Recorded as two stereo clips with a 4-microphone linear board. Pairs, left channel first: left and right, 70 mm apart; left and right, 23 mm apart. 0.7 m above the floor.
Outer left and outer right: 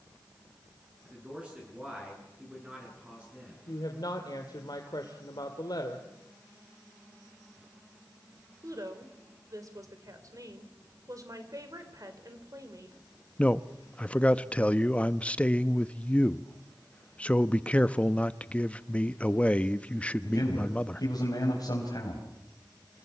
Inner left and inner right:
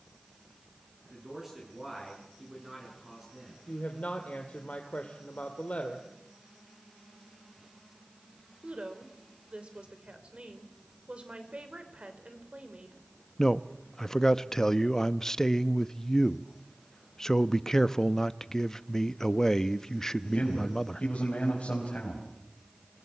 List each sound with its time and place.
1.1 s a man speaking: 15° right (ahead or behind), 9.5 m
3.7 s a woman speaking: 70° left (ahead or behind), 1.8 m
8.6 s a woman speaking: 55° right (ahead or behind), 3 m
13.4 s a man speaking: 20° left (ahead or behind), 0.6 m
20.2 s a man speaking: 65° left (ahead or behind), 4.5 m